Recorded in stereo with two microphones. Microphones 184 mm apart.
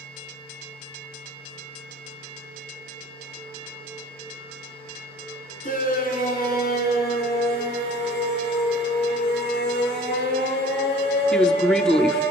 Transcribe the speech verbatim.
He was greedily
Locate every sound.
5.6 s a shout: 50° left (ahead or behind), 5.5 m; by 12.3 s 85° left, 10.5 m
11.3 s a woman speaking: 5° left (ahead or behind), 0.9 m